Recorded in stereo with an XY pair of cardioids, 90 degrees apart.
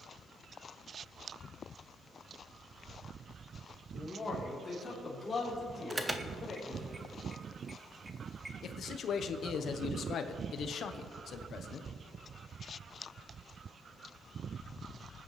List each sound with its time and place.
3.9 s a man speaking: 20° left, 3 m; by 6.9 s 40° left, 5 m
5.9 s an alarm: 20° right, 1.1 m
8.6 s a man speaking: 65° left, 1.2 m